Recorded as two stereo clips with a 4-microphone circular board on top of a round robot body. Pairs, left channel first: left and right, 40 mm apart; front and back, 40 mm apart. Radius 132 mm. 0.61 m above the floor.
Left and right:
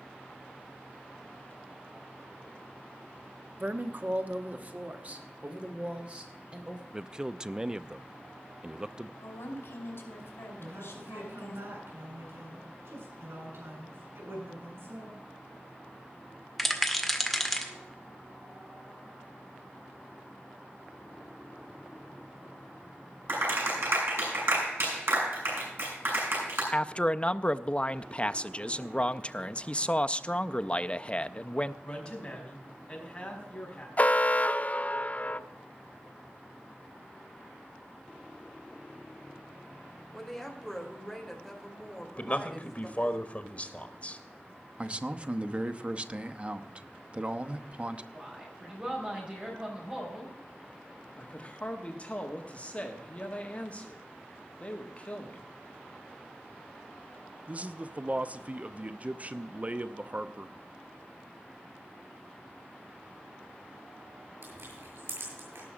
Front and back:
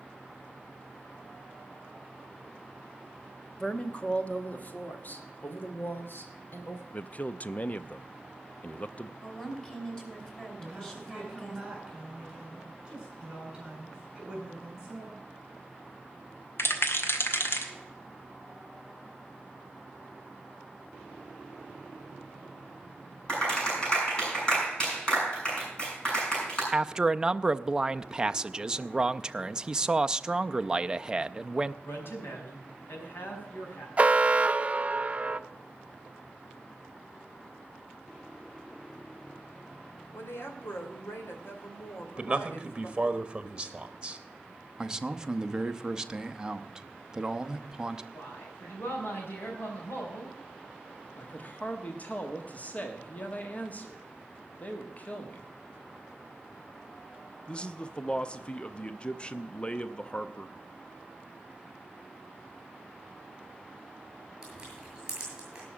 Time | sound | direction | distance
3.6 | a woman speaking | 70° right | 1.3 m
6.9 | a man speaking | 30° right | 0.6 m
9.2 | a woman speaking | 65° left | 5 m
10.6 | a woman speaking | 105° right | 8.5 m
16.6 | a rattle | straight ahead | 1.9 m
23.3 | a clap | 70° right | 8 m
26.7 | a man speaking | 120° left | 0.6 m
31.8 | a woman speaking | 20° left | 5 m
34.0 | an alarm | 130° left | 0.8 m
40.1 | a woman speaking | straight ahead | 3 m
42.2 | a man speaking | 115° left | 1.4 m
44.8 | a man speaking | 120° right | 1.0 m
48.1 | a woman speaking | 25° right | 4.5 m
51.2 | a man speaking | 40° left | 1.8 m
57.5 | a man speaking | 55° right | 0.7 m
64.4 | crushing | 110° right | 7.5 m